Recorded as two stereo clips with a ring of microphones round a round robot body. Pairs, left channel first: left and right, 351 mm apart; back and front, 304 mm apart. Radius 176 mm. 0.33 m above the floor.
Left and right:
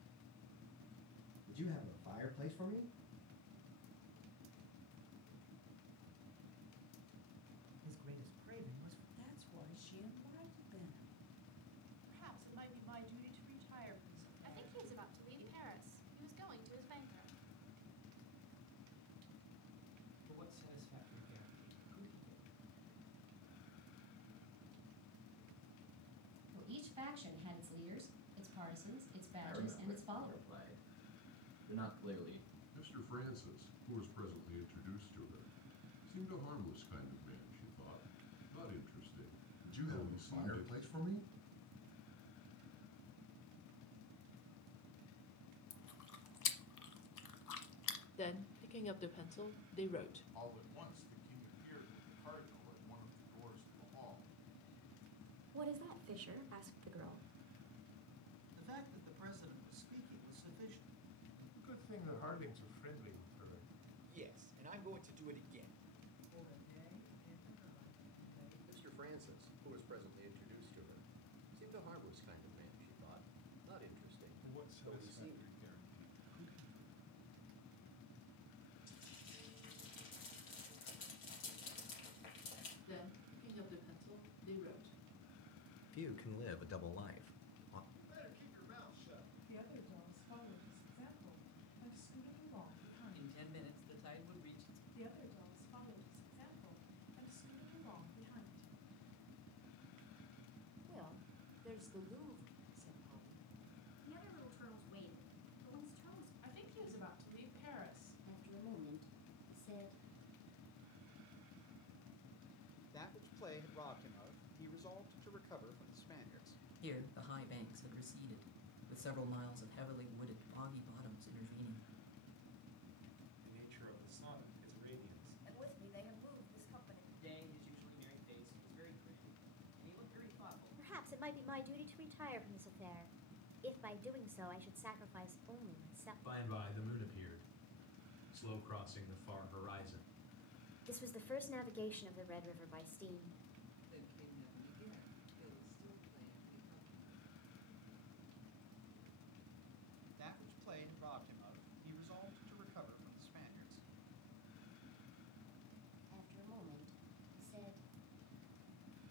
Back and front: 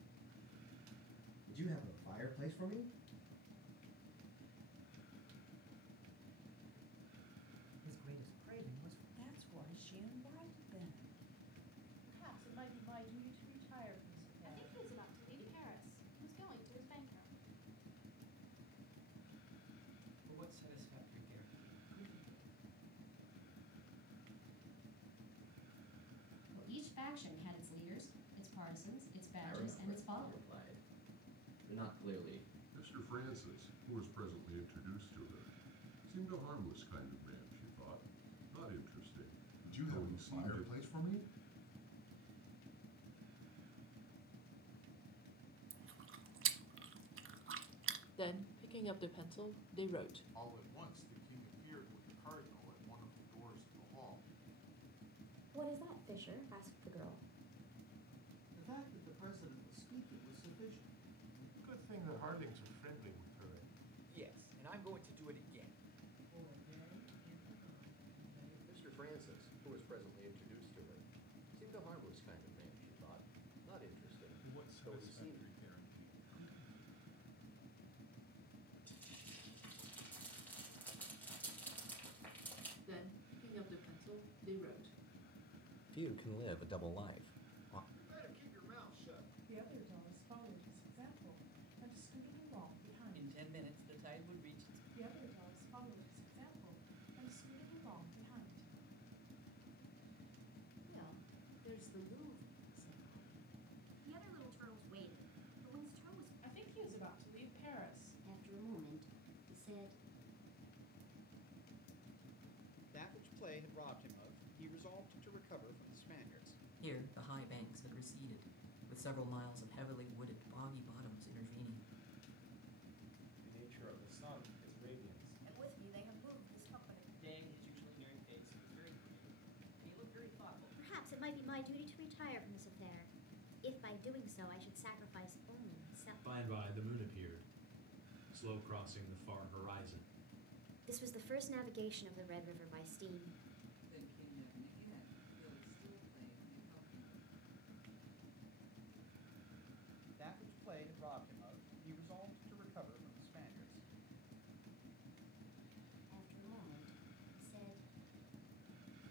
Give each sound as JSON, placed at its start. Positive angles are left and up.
{"t": 1.5, "sound": "a man speaking", "azimuth_deg": 125, "distance_m": 2.5}
{"t": 7.8, "sound": "a man speaking", "azimuth_deg": -50, "distance_m": 1.2}
{"t": 9.2, "sound": "a woman speaking", "azimuth_deg": 95, "distance_m": 2.5}
{"t": 12.1, "sound": "a woman speaking", "azimuth_deg": -95, "distance_m": 1.7}
{"t": 14.4, "sound": "a woman speaking", "azimuth_deg": -115, "distance_m": 1.6}
{"t": 20.3, "sound": "a man speaking", "azimuth_deg": 50, "distance_m": 3.5}
{"t": 26.5, "sound": "a woman speaking", "azimuth_deg": -170, "distance_m": 2.5}
{"t": 29.4, "sound": "a man speaking", "azimuth_deg": 115, "distance_m": 4.0}
{"t": 32.7, "sound": "a man speaking", "azimuth_deg": 40, "distance_m": 4.5}
{"t": 39.6, "sound": "a man speaking", "azimuth_deg": 170, "distance_m": 2.5}
{"t": 45.7, "sound": "chewing", "azimuth_deg": 50, "distance_m": 1.2}
{"t": 48.2, "sound": "a woman speaking", "azimuth_deg": 130, "distance_m": 0.8}
{"t": 50.4, "sound": "a man speaking", "azimuth_deg": 105, "distance_m": 3.0}
{"t": 55.5, "sound": "a woman speaking", "azimuth_deg": -75, "distance_m": 1.1}
{"t": 58.6, "sound": "a man speaking", "azimuth_deg": -90, "distance_m": 1.5}
{"t": 61.5, "sound": "a man speaking", "azimuth_deg": 35, "distance_m": 2.5}
{"t": 64.1, "sound": "a man speaking", "azimuth_deg": -75, "distance_m": 1.0}
{"t": 66.3, "sound": "a woman speaking", "azimuth_deg": 75, "distance_m": 5.0}
{"t": 68.7, "sound": "a man speaking", "azimuth_deg": -95, "distance_m": 1.6}
{"t": 74.4, "sound": "a man speaking", "azimuth_deg": 145, "distance_m": 1.8}
{"t": 78.9, "sound": "frying", "azimuth_deg": 95, "distance_m": 4.5}
{"t": 82.9, "sound": "a woman speaking", "azimuth_deg": 90, "distance_m": 6.0}
{"t": 85.9, "sound": "a man speaking", "azimuth_deg": 115, "distance_m": 1.0}
{"t": 87.9, "sound": "a man speaking", "azimuth_deg": 90, "distance_m": 6.0}
{"t": 89.5, "sound": "a woman speaking", "azimuth_deg": 75, "distance_m": 2.5}
{"t": 93.1, "sound": "a man speaking", "azimuth_deg": 60, "distance_m": 2.0}
{"t": 95.0, "sound": "a woman speaking", "azimuth_deg": 80, "distance_m": 3.5}
{"t": 100.9, "sound": "a woman speaking", "azimuth_deg": 180, "distance_m": 1.6}
{"t": 104.0, "sound": "a woman speaking", "azimuth_deg": 40, "distance_m": 4.0}
{"t": 106.4, "sound": "a woman speaking", "azimuth_deg": 115, "distance_m": 1.9}
{"t": 108.2, "sound": "a woman speaking", "azimuth_deg": 90, "distance_m": 4.5}
{"t": 112.9, "sound": "a man speaking", "azimuth_deg": 160, "distance_m": 0.9}
{"t": 116.8, "sound": "a man speaking", "azimuth_deg": 140, "distance_m": 1.9}
{"t": 123.4, "sound": "a man speaking", "azimuth_deg": -90, "distance_m": 1.7}
{"t": 125.5, "sound": "a woman speaking", "azimuth_deg": 30, "distance_m": 2.5}
{"t": 127.1, "sound": "a man speaking", "azimuth_deg": 110, "distance_m": 4.0}
{"t": 130.8, "sound": "a woman speaking", "azimuth_deg": -170, "distance_m": 1.0}
{"t": 136.2, "sound": "a man speaking", "azimuth_deg": 65, "distance_m": 4.5}
{"t": 140.9, "sound": "a woman speaking", "azimuth_deg": 10, "distance_m": 1.0}
{"t": 143.9, "sound": "a woman speaking", "azimuth_deg": 95, "distance_m": 4.5}
{"t": 150.2, "sound": "a man speaking", "azimuth_deg": -80, "distance_m": 1.3}
{"t": 156.1, "sound": "a woman speaking", "azimuth_deg": -170, "distance_m": 1.9}